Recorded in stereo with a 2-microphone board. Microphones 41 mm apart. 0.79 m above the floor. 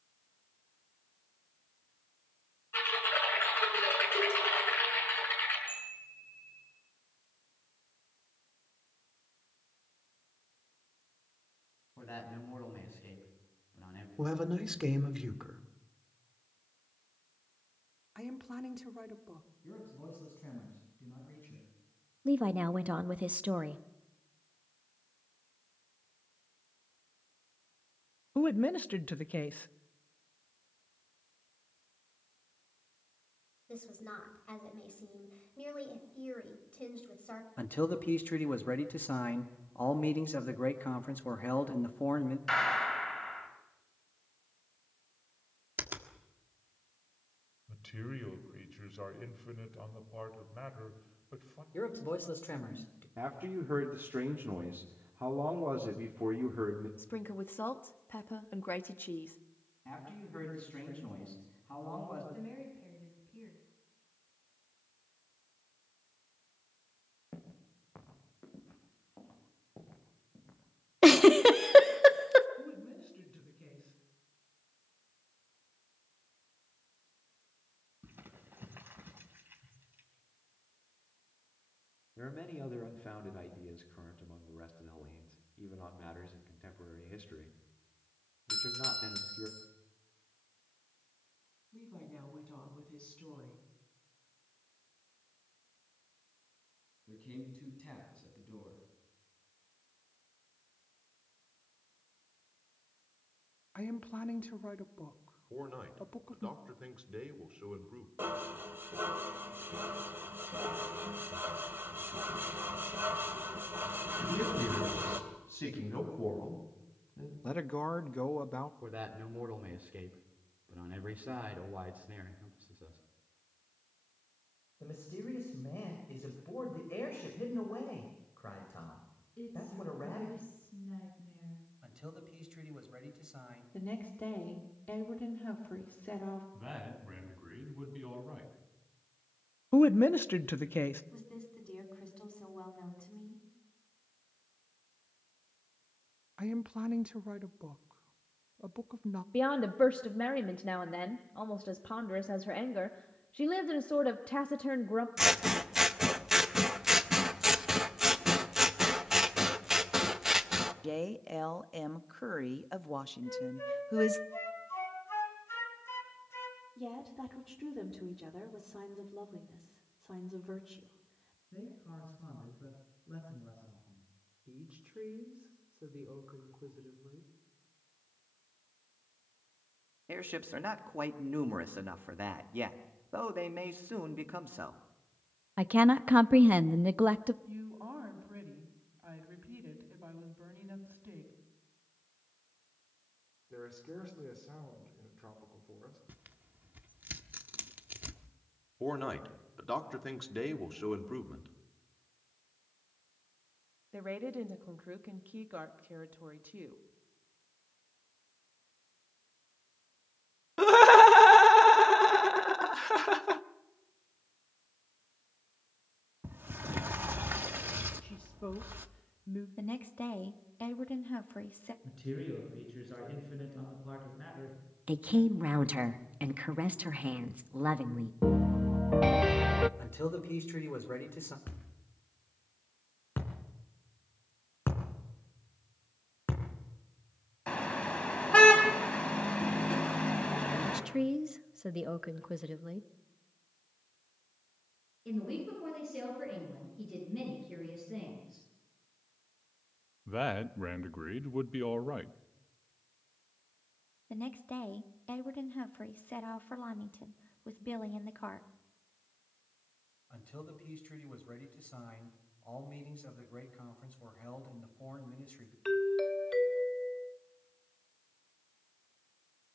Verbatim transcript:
We'll have a nice game of euchre. I am planning to write a book. Europe's voiceless tremors do not reach it. Levi now went on with his story. Who administered to the case? This was not, as it may seem, merely a theory tinged with sarcasm. Until the peace treaty was ready to sign, all meetings of the Great Conference were held in the foreign... Min Material creatures are infinite on the part of matter, but fun... Europe's voiceless tremors. After you heard the strange noise, how long was it before you heard... Sprinkle with salt, pepper, and grated cheese. After you heard the strange noise, how long was... The married pair disappeared. Who administered to the case? There are many other unfounded ideas current among the rest of the Hellenes, even on matters of contemporary history, which have not been obscure. Levi now went on with his story. There came two taps at the door. I am planning to write a book. Or night. A book of... The doctor thinks day will show improvement. He appears, seeking no quarrel. Let a guard go about... For that no mortal may escape, but on every side a wide snare encompasses us. The mysterious man is aboard the airship hidden away, cried Tom. It's That's what a rabbit... nightmare. Until the peace treaty was ready to sign. The next day, Edward and Humphrey set off. That, Rand agreed, would be all right. Who administered to the case? Was this the dear crystal so well known to me? I am planning to write a book. A book of nothing. Beyond a burst of merriment now and then, almost as ponderous as her anger, she lived in a sort of taciturn grump... J L M Curry of Washington, who is... Yet that which drew them to each other was signs of loveliness, signs of virtue. They corresponded, but less and less often. Beech trees? Said the oak inquisitively. Airships are not quite numerous enough for that yet, though they may soon become so. I cannot comprehend the neglect of... You are pretty. I'd repeat it if I was burning at the stake. There is scarcely a sound in a tropical forest. Or night. The doctor thinks day will show improvement. They raided into Konkrook and Keegark territory too. She spoke. Moved. The next day, Edward and Humphrey set... Material creatures are infinite on the part of matter. They came round her and caressed her hands lovingly. Until the peace treaty was ready to sign. Trees, said the oak inquisitively. In the week before they sailed for England, he did many curious things. That, Rand agreed, would be all right. The next day, Edward and Humphrey set off for Lymington with Billy in the cart. Until the peace treaty was ready to sign, all meetings of the Great Conference were held in the Foreign Ministry.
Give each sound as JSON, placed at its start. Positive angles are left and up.
{"t": 2.7, "sound": "typing on a keyboard", "side_deg": 70, "distance_m": 7.0}
{"t": 5.7, "sound": "a chime", "side_deg": 45, "distance_m": 7.5}
{"t": 12.0, "sound": "a man speaking", "side_deg": 70, "distance_m": 7.0}
{"t": 14.2, "sound": "a man speaking", "side_deg": -15, "distance_m": 2.0}
{"t": 18.1, "sound": "a woman speaking", "side_deg": -5, "distance_m": 1.6}
{"t": 19.6, "sound": "a man speaking", "side_deg": 55, "distance_m": 5.5}
{"t": 22.2, "sound": "a woman speaking", "side_deg": -35, "distance_m": 0.7}
{"t": 28.4, "sound": "a woman speaking", "side_deg": 40, "distance_m": 0.6}
{"t": 33.7, "sound": "a woman speaking", "side_deg": 30, "distance_m": 4.0}
{"t": 37.6, "sound": "a man speaking", "side_deg": 50, "distance_m": 1.3}
{"t": 42.5, "sound": "a gunshot", "side_deg": 15, "distance_m": 4.0}
{"t": 45.8, "sound": "a finger snap", "side_deg": -55, "distance_m": 1.7}
{"t": 47.7, "sound": "a man speaking", "side_deg": 0, "distance_m": 3.0}
{"t": 51.7, "sound": "a man speaking", "side_deg": 60, "distance_m": 2.5}
{"t": 53.2, "sound": "a man speaking", "side_deg": -65, "distance_m": 2.0}
{"t": 57.0, "sound": "a woman speaking", "side_deg": 55, "distance_m": 1.1}
{"t": 59.9, "sound": "a man speaking", "side_deg": 40, "distance_m": 7.5}
{"t": 62.3, "sound": "a woman speaking", "side_deg": 40, "distance_m": 5.0}
{"t": 67.3, "sound": "footsteps", "side_deg": 60, "distance_m": 5.0}
{"t": 71.0, "sound": "a giggle", "side_deg": -5, "distance_m": 1.0}
{"t": 72.6, "sound": "a woman speaking", "side_deg": 25, "distance_m": 7.5}
{"t": 78.0, "sound": "crumpling", "side_deg": -60, "distance_m": 3.5}
{"t": 82.2, "sound": "a man speaking", "side_deg": 35, "distance_m": 2.0}
{"t": 88.5, "sound": "a doorbell", "side_deg": 15, "distance_m": 2.0}
{"t": 91.7, "sound": "a woman speaking", "side_deg": 30, "distance_m": 8.0}
{"t": 97.1, "sound": "a man speaking", "side_deg": 30, "distance_m": 5.5}
{"t": 103.8, "sound": "a woman speaking", "side_deg": 40, "distance_m": 1.2}
{"t": 105.5, "sound": "a man speaking", "side_deg": -25, "distance_m": 2.0}
{"t": 108.2, "sound": "dishes clattering", "side_deg": -65, "distance_m": 2.5}
{"t": 114.2, "sound": "a man speaking", "side_deg": 80, "distance_m": 7.0}
{"t": 117.4, "sound": "a man speaking", "side_deg": 30, "distance_m": 0.8}
{"t": 118.8, "sound": "a man speaking", "side_deg": -45, "distance_m": 2.5}
{"t": 124.8, "sound": "a man speaking", "side_deg": 80, "distance_m": 4.0}
{"t": 129.4, "sound": "a woman speaking", "side_deg": 50, "distance_m": 8.5}
{"t": 131.8, "sound": "a man speaking", "side_deg": -15, "distance_m": 4.0}
{"t": 133.7, "sound": "a woman speaking", "side_deg": 45, "distance_m": 2.5}
{"t": 136.5, "sound": "a man speaking", "side_deg": 0, "distance_m": 7.0}
{"t": 139.7, "sound": "a woman speaking", "side_deg": 65, "distance_m": 0.8}
{"t": 141.1, "sound": "a woman speaking", "side_deg": 30, "distance_m": 6.0}
{"t": 146.4, "sound": "a woman speaking", "side_deg": -25, "distance_m": 0.6}
{"t": 149.3, "sound": "a woman speaking", "side_deg": 35, "distance_m": 0.9}
{"t": 155.2, "sound": "scissors", "side_deg": -10, "distance_m": 0.8}
{"t": 160.8, "sound": "a woman speaking", "side_deg": 0, "distance_m": 0.8}
{"t": 163.2, "sound": "a flute", "side_deg": 85, "distance_m": 4.0}
{"t": 166.8, "sound": "a woman speaking", "side_deg": 0, "distance_m": 2.5}
{"t": 171.5, "sound": "a man speaking", "side_deg": 40, "distance_m": 9.5}
{"t": 174.5, "sound": "a woman speaking", "side_deg": -30, "distance_m": 2.5}
{"t": 180.1, "sound": "a man speaking", "side_deg": -55, "distance_m": 1.3}
{"t": 185.6, "sound": "a woman speaking", "side_deg": -40, "distance_m": 0.5}
{"t": 187.4, "sound": "a woman speaking", "side_deg": -65, "distance_m": 4.5}
{"t": 193.5, "sound": "a man speaking", "side_deg": 5, "distance_m": 3.0}
{"t": 196.1, "sound": "tearing paper", "side_deg": -50, "distance_m": 0.9}
{"t": 198.8, "sound": "a man speaking", "side_deg": 5, "distance_m": 2.0}
{"t": 203.9, "sound": "a woman speaking", "side_deg": -45, "distance_m": 1.4}
{"t": 210.6, "sound": "laughter", "side_deg": 5, "distance_m": 0.5}
{"t": 216.2, "sound": "a sliding door", "side_deg": -60, "distance_m": 0.8}
{"t": 218.0, "sound": "a woman speaking", "side_deg": 40, "distance_m": 1.1}
{"t": 219.6, "sound": "a woman speaking", "side_deg": 50, "distance_m": 1.3}
{"t": 221.8, "sound": "a man speaking", "side_deg": 10, "distance_m": 9.5}
{"t": 224.9, "sound": "a woman speaking", "side_deg": -35, "distance_m": 1.1}
{"t": 228.2, "sound": "a piano", "side_deg": -10, "distance_m": 0.5}
{"t": 229.8, "sound": "a man speaking", "side_deg": 70, "distance_m": 3.5}
{"t": 231.5, "sound": "a thud", "side_deg": 55, "distance_m": 3.5}
{"t": 237.5, "sound": "a car horn", "side_deg": 30, "distance_m": 3.0}
{"t": 240.5, "sound": "a woman speaking", "side_deg": -15, "distance_m": 0.9}
{"t": 245.1, "sound": "a woman speaking", "side_deg": 15, "distance_m": 9.5}
{"t": 250.1, "sound": "a man speaking", "side_deg": 0, "distance_m": 0.6}
{"t": 254.1, "sound": "a woman speaking", "side_deg": 45, "distance_m": 1.0}
{"t": 260.1, "sound": "a man speaking", "side_deg": 35, "distance_m": 4.5}
{"t": 265.6, "sound": "a doorbell", "side_deg": 10, "distance_m": 1.0}